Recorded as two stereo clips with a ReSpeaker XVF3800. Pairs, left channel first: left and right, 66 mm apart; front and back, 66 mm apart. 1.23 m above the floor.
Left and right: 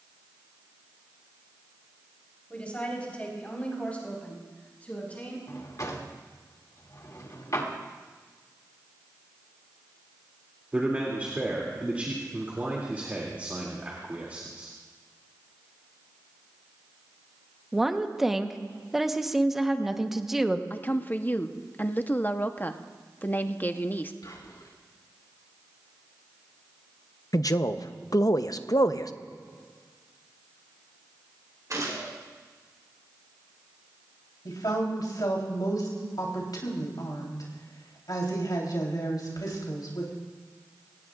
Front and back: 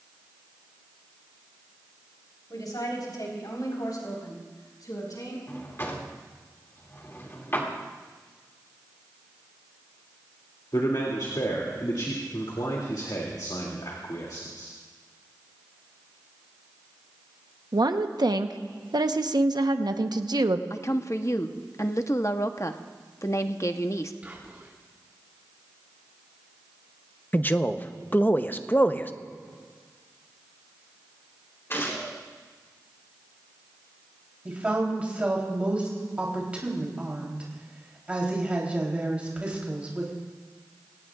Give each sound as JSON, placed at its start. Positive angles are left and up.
{"t": 2.5, "sound": "a woman speaking", "azimuth_deg": 20, "distance_m": 3.5}
{"t": 5.5, "sound": "a drawer", "azimuth_deg": 55, "distance_m": 2.5}
{"t": 10.7, "sound": "a man speaking", "azimuth_deg": -20, "distance_m": 2.5}
{"t": 17.7, "sound": "a woman speaking", "azimuth_deg": -175, "distance_m": 0.9}
{"t": 20.7, "sound": "a woman speaking", "azimuth_deg": 30, "distance_m": 0.8}
{"t": 24.2, "sound": "whispering", "azimuth_deg": 110, "distance_m": 5.0}
{"t": 27.3, "sound": "a man speaking", "azimuth_deg": 60, "distance_m": 0.7}
{"t": 31.7, "sound": "a gunshot", "azimuth_deg": -55, "distance_m": 3.5}
{"t": 34.5, "sound": "a woman speaking", "azimuth_deg": 110, "distance_m": 3.5}